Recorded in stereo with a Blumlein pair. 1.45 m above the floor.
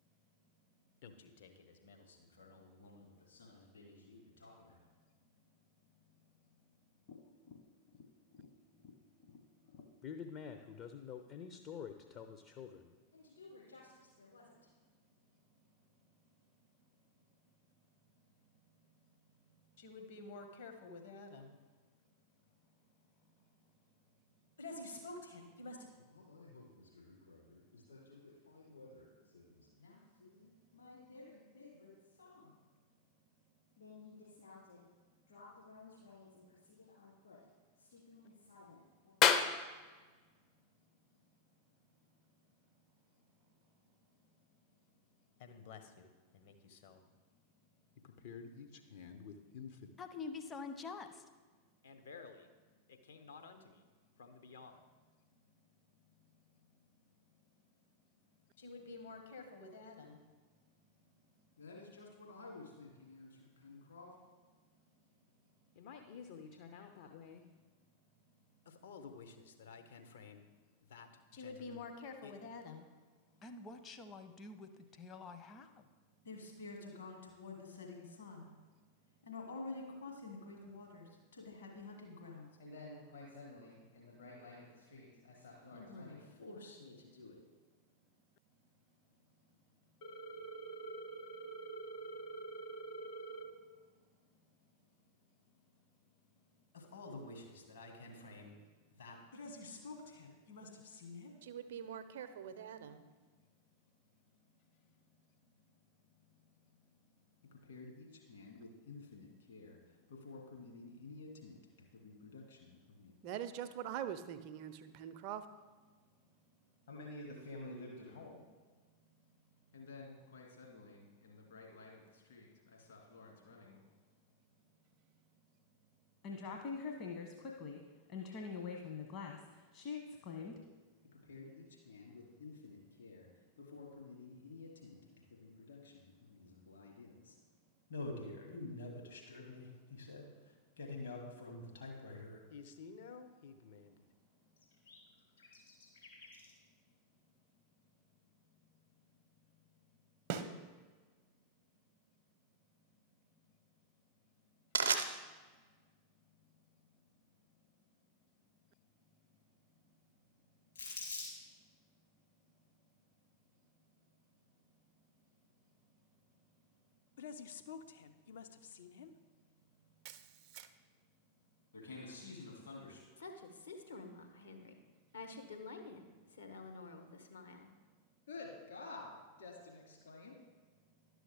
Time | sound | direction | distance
1.0 | a man speaking | 55° left | 0.7 m
7.1 | tapping | 50° left | 1.1 m
10.0 | a man speaking | 35° left | 0.6 m
13.1 | a woman speaking | 70° left | 4.5 m
19.8 | a woman speaking | 55° left | 1.2 m
24.6 | a woman speaking | 70° left | 1.6 m
26.0 | a man speaking | 70° left | 4 m
29.8 | a man speaking | 70° left | 2 m
33.8 | a woman speaking | 65° left | 2.5 m
39.2 | a clap | 30° left | 0.6 m
45.4 | a man speaking | 50° left | 1.0 m
48.0 | a man speaking | 55° left | 0.7 m
50.0 | a woman speaking | 20° left | 0.7 m
51.8 | a man speaking | 65° left | 0.9 m
58.6 | a woman speaking | 60° left | 1.4 m
61.6 | a man speaking | 65° left | 2.5 m
65.8 | a woman speaking | 55° left | 0.7 m
68.7 | a man speaking | 60° left | 0.9 m
71.3 | a woman speaking | 45° left | 1.1 m
73.4 | a woman speaking | 25° left | 0.7 m
76.2 | a woman speaking | 70° left | 2 m
82.6 | a man speaking | 70° left | 1.7 m
85.7 | a man speaking | 65° left | 2.5 m
90.0 | a ringtone | 40° left | 1.0 m
96.7 | a man speaking | 65° left | 1.8 m
99.3 | a woman speaking | 60° left | 1.7 m
101.4 | a woman speaking | 60° right | 0.6 m
107.4 | a man speaking | 65° left | 1.9 m
113.2 | a man speaking | 45° right | 0.5 m
116.9 | a man speaking | 65° left | 1.7 m
119.7 | a man speaking | 60° left | 2.0 m
126.2 | a woman speaking | 40° left | 1.0 m
131.0 | a man speaking | 65° left | 2.5 m
137.9 | a man speaking | 70° left | 1.9 m
142.5 | a man speaking | 55° left | 0.8 m
144.6 | a bird | 70° left | 1.7 m
150.3 | a snare drum | 45° right | 0.7 m
154.8 | crushing | 70° right | 0.7 m
160.8 | crumpling | 65° left | 3 m
167.2 | a woman speaking | 60° left | 0.6 m
170.1 | a camera shutter | 45° right | 0.5 m
171.7 | a man speaking | 70° left | 2 m
173.2 | a woman speaking | 70° left | 1.1 m
178.3 | a woman speaking | 65° left | 2.5 m